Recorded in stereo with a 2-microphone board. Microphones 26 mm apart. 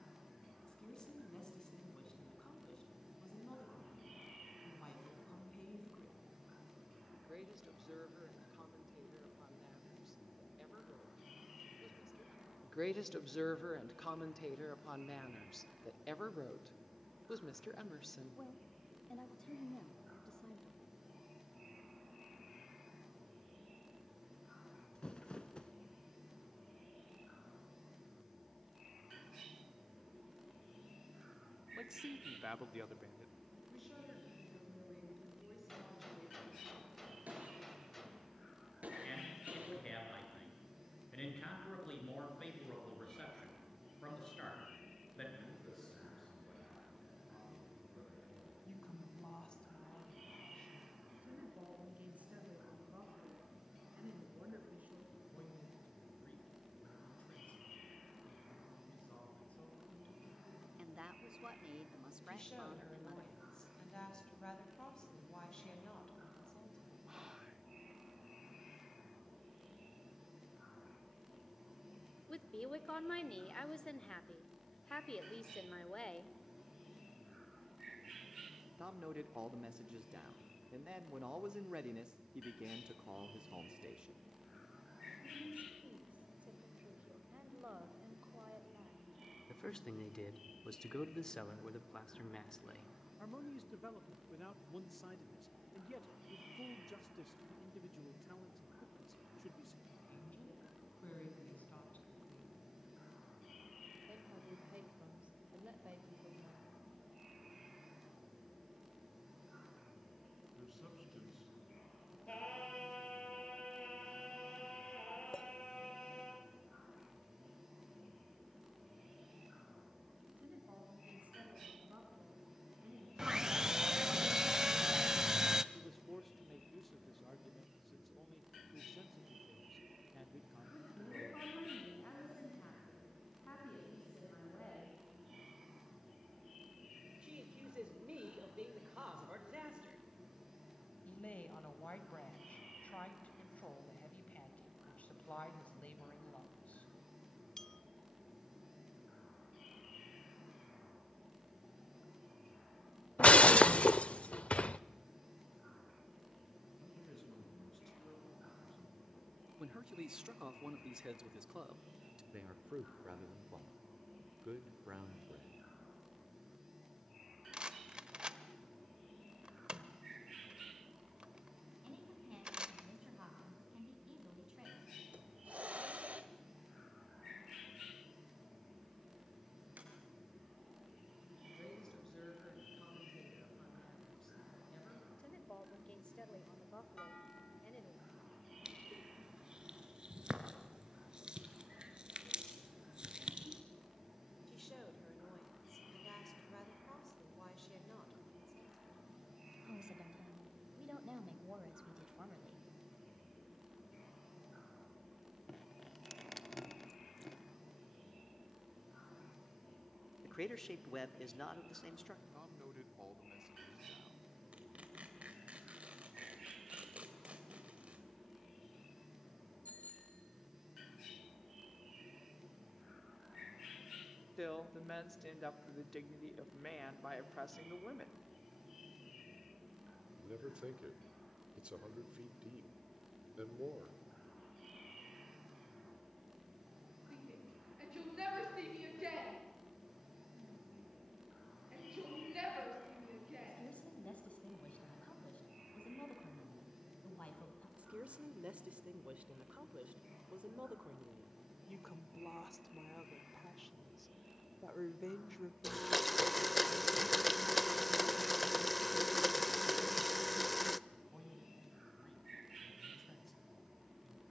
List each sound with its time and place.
0.7 s a woman speaking: 30° left (ahead or behind), 5.5 m
7.2 s a woman speaking: 10° right (ahead or behind), 1.5 m
12.6 s a woman speaking: 15° left (ahead or behind), 1.0 m
18.4 s a woman speaking: 30° left (ahead or behind), 0.9 m
24.9 s crumpling: 40° left (ahead or behind), 1.3 m
31.7 s a man speaking: 15° right (ahead or behind), 0.9 m
33.7 s a woman speaking: centre (ahead or behind), 7.5 m
35.7 s a gunshot: 10° left (ahead or behind), 3 m
37.3 s a gunshot: 80° right, 7.5 m
39.0 s a man speaking: 25° left (ahead or behind), 8 m
45.4 s a man speaking: 15° left (ahead or behind), 7 m
48.7 s a woman speaking: 35° left (ahead or behind), 4.5 m
51.1 s a woman speaking: 75° right (ahead or behind), 5.5 m
55.1 s a man speaking: 65° left (ahead or behind), 5.5 m
60.8 s a woman speaking: 30° right (ahead or behind), 0.8 m
62.3 s a woman speaking: 30° left (ahead or behind), 3 m
67.1 s whispering: 15° right (ahead or behind), 0.8 m
72.3 s a woman speaking: 35° left (ahead or behind), 1.1 m
78.8 s a man speaking: 30° right (ahead or behind), 0.9 m
85.1 s a woman speaking: 65° right (ahead or behind), 2.5 m
89.5 s a man speaking: 30° left (ahead or behind), 1.2 m
93.2 s a man speaking: 10° left (ahead or behind), 0.7 m
99.9 s a woman speaking: 80° left, 4.5 m
104.1 s a woman speaking: 60° right (ahead or behind), 1.6 m
110.5 s a man speaking: 5° right (ahead or behind), 5.5 m
112.3 s singing: 45° left (ahead or behind), 5.5 m
115.3 s a clink: 35° left (ahead or behind), 1.3 m
120.3 s a woman speaking: 80° right, 5.5 m
123.2 s sawing: 25° right (ahead or behind), 0.8 m
125.7 s a man speaking: 10° left (ahead or behind), 1.0 m
130.7 s a woman speaking: 70° left (ahead or behind), 4.5 m
137.2 s a man speaking: 40° right (ahead or behind), 2 m
141.1 s a woman speaking: 70° left (ahead or behind), 2.5 m
147.6 s a bell: 30° left (ahead or behind), 1.0 m
153.2 s breaking glass: 60° left (ahead or behind), 0.5 m
156.8 s a man speaking: 15° left (ahead or behind), 6 m
159.6 s a man speaking: 25° right (ahead or behind), 0.8 m
162.3 s a man speaking: 50° right (ahead or behind), 1.2 m
167.5 s a rattle: 35° right (ahead or behind), 1.2 m
171.8 s a woman speaking: 30° right (ahead or behind), 3.5 m
175.1 s a hiss: 60° right (ahead or behind), 1.4 m
179.8 s a sliding door: 85° right, 5.5 m
181.4 s a woman speaking: 20° left (ahead or behind), 7 m
185.1 s a woman speaking: 45° left (ahead or behind), 1.4 m
187.0 s a clunk: 30° left (ahead or behind), 2 m
188.7 s crushing: 35° right (ahead or behind), 2 m
194.5 s a woman speaking: 10° left (ahead or behind), 2 m
199.6 s a woman speaking: 30° right (ahead or behind), 2.0 m
205.5 s dripping: 15° left (ahead or behind), 0.8 m
210.2 s a man speaking: 15° left (ahead or behind), 1.1 m
212.3 s a man speaking: 20° right (ahead or behind), 1.3 m
214.5 s tearing paper: 55° right (ahead or behind), 3 m
219.7 s a bicycle bell: 70° left (ahead or behind), 3.5 m
224.4 s a woman speaking: 10° left (ahead or behind), 1.3 m
230.2 s a man speaking: 40° right (ahead or behind), 1.5 m
237.1 s a shout: 30° right (ahead or behind), 7.5 m
243.5 s a woman speaking: 60° left (ahead or behind), 3 m
247.8 s a woman speaking: 55° right (ahead or behind), 1.5 m
251.7 s a woman speaking: 5° left (ahead or behind), 1.0 m
255.6 s a blender: 5° left (ahead or behind), 0.5 m
260.9 s a man speaking: 5° left (ahead or behind), 3.5 m